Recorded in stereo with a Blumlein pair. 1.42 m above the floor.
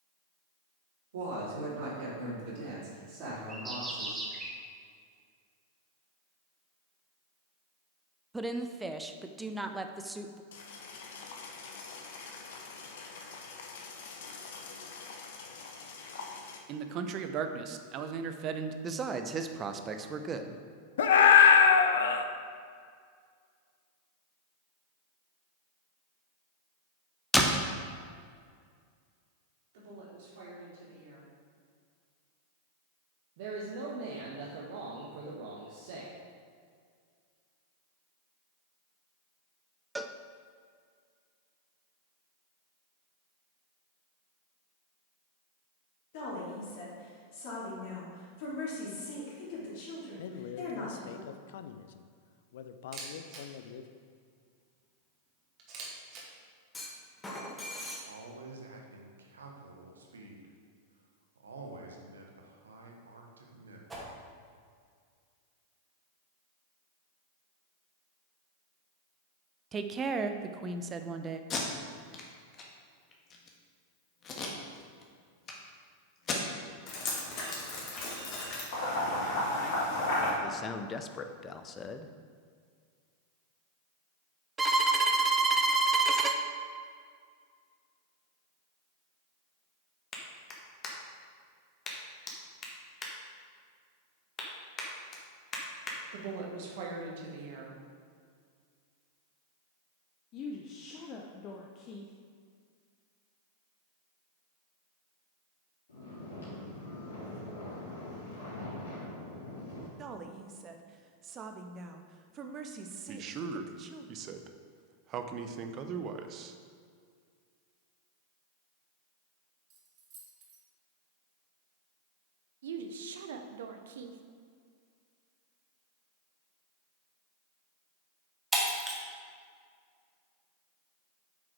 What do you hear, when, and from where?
1.1 s a woman speaking: 65° right, 3 m; by 4.2 s 30° right, 3 m
3.5 s a bird: 15° right, 1.6 m
8.3 s a woman speaking: 5° right, 0.6 m
10.5 s boiling: 60° left, 1.0 m
16.7 s a man speaking: 35° right, 0.7 m
18.8 s a man speaking: 20° right, 0.8 m
21.0 s a scream: 60° left, 0.5 m
27.3 s a door slam: straight ahead, 0.9 m
29.7 s a woman speaking: 55° right, 3.5 m
33.4 s a man speaking: 50° right, 1.3 m
40.0 s a cowbell: 5° right, 0.6 m
46.1 s a woman speaking: 50° left, 3.5 m
50.2 s a man speaking: 55° left, 0.5 m
52.9 s a camera shutter: 35° right, 2.0 m
56.7 s a clunk: 15° left, 1.6 m
58.1 s a man speaking: 70° right, 1.3 m
63.9 s a whoosh: 15° right, 2 m
69.7 s a woman speaking: 20° right, 0.6 m
71.5 s tape being pulled: 30° left, 1.5 m
76.9 s dripping: 40° left, 2.5 m
78.7 s boiling: 55° left, 3.5 m
80.4 s a man speaking: 25° left, 0.7 m
84.6 s a violin: 15° right, 0.7 m
90.1 s a clap: 25° left, 1.7 m
96.1 s a woman speaking: 55° right, 1.8 m
100.3 s a woman speaking: 35° left, 0.8 m
105.9 s snoring: 70° left, 3 m
110.0 s a woman speaking: 30° right, 0.9 m
113.1 s a man speaking: 35° right, 0.8 m
119.7 s keys jangling: 35° right, 2.0 m
122.6 s a woman speaking: 60° right, 0.8 m
128.5 s breaking glass: 10° right, 1.7 m